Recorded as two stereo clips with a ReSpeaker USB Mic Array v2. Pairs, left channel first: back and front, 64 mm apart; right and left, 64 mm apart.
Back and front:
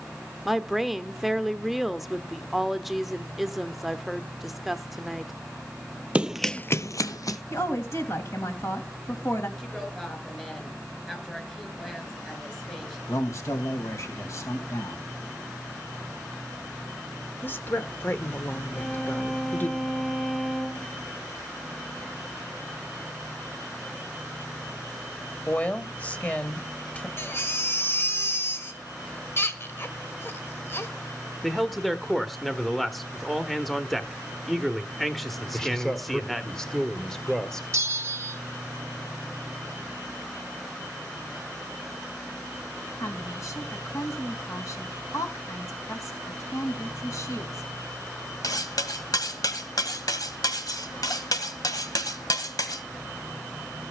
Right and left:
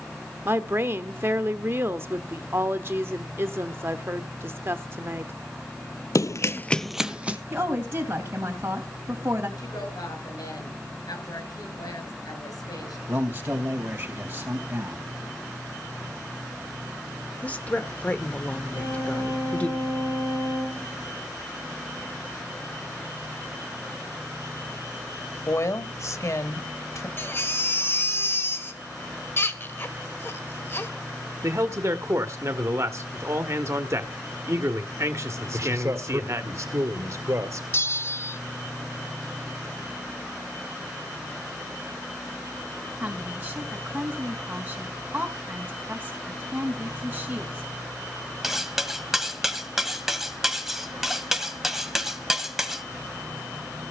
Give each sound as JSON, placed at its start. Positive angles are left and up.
{"t": 0.5, "sound": "a woman speaking", "azimuth_deg": 85, "distance_m": 0.9}
{"t": 6.2, "sound": "running footsteps", "azimuth_deg": -70, "distance_m": 0.8}
{"t": 7.5, "sound": "a woman speaking", "azimuth_deg": 140, "distance_m": 3.5}
{"t": 9.6, "sound": "a woman speaking", "azimuth_deg": -100, "distance_m": 6.0}
{"t": 13.1, "sound": "a man speaking", "azimuth_deg": 145, "distance_m": 3.5}
{"t": 17.4, "sound": "a woman speaking", "azimuth_deg": -145, "distance_m": 1.3}
{"t": 18.7, "sound": "a violin", "azimuth_deg": -95, "distance_m": 4.5}
{"t": 25.5, "sound": "a woman speaking", "azimuth_deg": -115, "distance_m": 1.7}
{"t": 27.2, "sound": "a baby crying", "azimuth_deg": -135, "distance_m": 1.6}
{"t": 31.4, "sound": "a man speaking", "azimuth_deg": 90, "distance_m": 1.3}
{"t": 35.5, "sound": "a man speaking", "azimuth_deg": 100, "distance_m": 2.0}
{"t": 37.7, "sound": "a bell", "azimuth_deg": -40, "distance_m": 0.8}
{"t": 43.0, "sound": "a woman speaking", "azimuth_deg": 155, "distance_m": 4.0}
{"t": 48.4, "sound": "cutlery clinking", "azimuth_deg": 175, "distance_m": 1.7}